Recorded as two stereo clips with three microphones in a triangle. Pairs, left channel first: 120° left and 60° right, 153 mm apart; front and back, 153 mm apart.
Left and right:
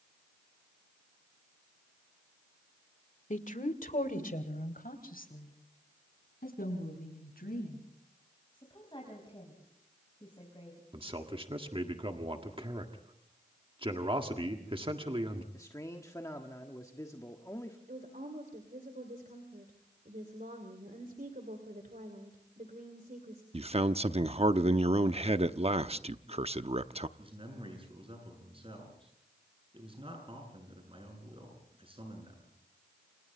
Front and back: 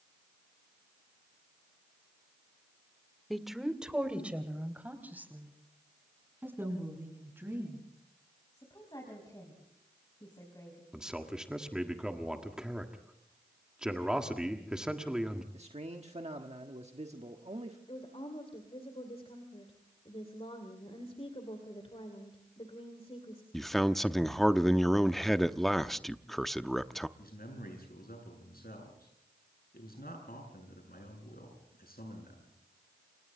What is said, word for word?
They drew toward each other unconsciously, as though moving in a dream. Suppose I don't tell you, he said gravely. Unselfishness may become want of character. Generosity essentially un- The strange phenomenon was visible only f- It was almost a physical discomfort, this longing unspeakable for the twilight, the green secrecy. You found something harder than your own head at last, you cursed reptile. His memories rose up of themselves. It was not often that of my own will I summoned them.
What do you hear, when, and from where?
3.3 s a woman speaking: 90° left, 1.5 m; by 7.8 s 105° left, 7.5 m
8.5 s a woman speaking: 60° left, 4.5 m
10.9 s a man speaking: 95° right, 1.6 m
15.5 s a man speaking: straight behind, 1.4 m
17.9 s a woman speaking: 45° right, 2.5 m
23.5 s a man speaking: 90° right, 0.8 m
27.2 s a man speaking: 5° right, 7.5 m